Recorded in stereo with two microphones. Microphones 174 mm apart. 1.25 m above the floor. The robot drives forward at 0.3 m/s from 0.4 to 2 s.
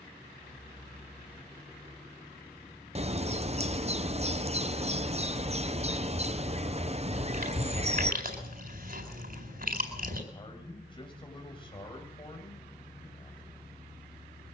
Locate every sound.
3.0 s a bird: 40° right (ahead or behind), 0.6 m
7.1 s chewing: 60° right (ahead or behind), 4 m
10.3 s a man speaking: 30° left (ahead or behind), 6 m